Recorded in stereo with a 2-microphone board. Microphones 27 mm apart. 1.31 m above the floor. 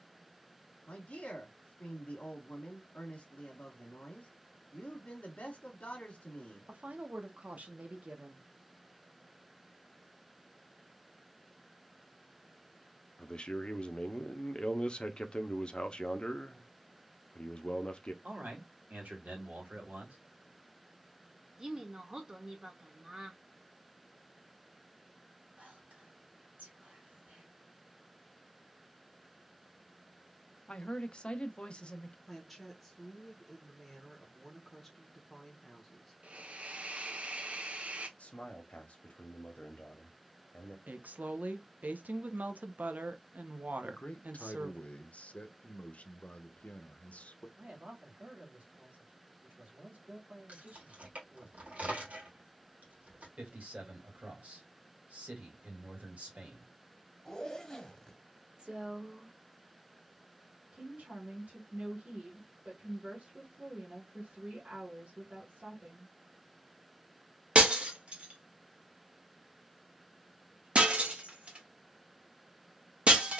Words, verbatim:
"My dear," screamed the old woman, earnestly above the noise, "you've been the best of daughters to me." A final word of caution may be given. This year he was in England. Illness had kept him to his house yonder, but he was well enough to get... All right, answered Ned and Walter at once. 君のほとにばかな。I heard excited voices in the planchette smooth in the manner of one accustomed to fine houses. A smile passed between the mother and daughter. And the egg slowly, basting with melted butter and water. A great and tidal wave set in motion by the piano and swept. I have often heard of this passage, which was once built by a magician. Fifty-seven across. City in northern Spain. So... King Charming took no heed, but conversed with Florina for three hours without stopping.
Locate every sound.
0.9 s a man speaking: 60° left (ahead or behind), 1.3 m
6.7 s a woman speaking: 60° right (ahead or behind), 0.8 m
13.2 s a man speaking: 35° left (ahead or behind), 0.6 m
18.2 s a man speaking: 85° right, 1.8 m
21.6 s a woman speaking: 25° right (ahead or behind), 0.8 m
25.6 s whispering: 75° right (ahead or behind), 2.5 m
30.7 s a woman speaking: 40° left (ahead or behind), 0.7 m
32.2 s a woman speaking: centre (ahead or behind), 0.9 m
36.2 s a hiss: 55° right (ahead or behind), 0.8 m
38.2 s a man speaking: 55° left (ahead or behind), 0.8 m
40.9 s a woman speaking: 85° right, 0.6 m
43.8 s a man speaking: 65° left (ahead or behind), 0.6 m
47.6 s a man speaking: 75° right (ahead or behind), 1.7 m
50.5 s keys jangling: 65° right (ahead or behind), 1.6 m
53.4 s a man speaking: 65° right (ahead or behind), 1.9 m
57.2 s a zipper: 20° left (ahead or behind), 1.1 m
58.6 s a woman speaking: 35° right (ahead or behind), 1.6 m
60.7 s a woman speaking: 70° right (ahead or behind), 1.4 m
67.5 s breaking glass: 45° right (ahead or behind), 1.0 m